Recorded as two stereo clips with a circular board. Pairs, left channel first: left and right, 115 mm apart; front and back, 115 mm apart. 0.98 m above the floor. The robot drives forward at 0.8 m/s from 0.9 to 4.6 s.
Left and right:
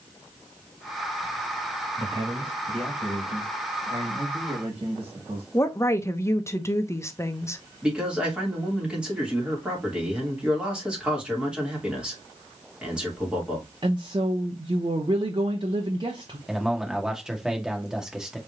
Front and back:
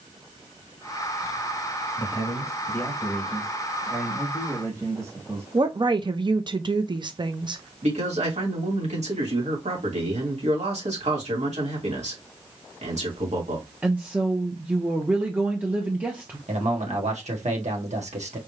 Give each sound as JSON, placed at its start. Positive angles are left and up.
{"t": 2.0, "sound": "a man speaking", "azimuth_deg": -50, "distance_m": 2.0}
{"t": 5.5, "sound": "a woman speaking", "azimuth_deg": 150, "distance_m": 0.7}
{"t": 7.8, "sound": "a man speaking", "azimuth_deg": -170, "distance_m": 3.0}
{"t": 13.8, "sound": "a woman speaking", "azimuth_deg": -110, "distance_m": 0.9}
{"t": 16.5, "sound": "a man speaking", "azimuth_deg": -175, "distance_m": 1.6}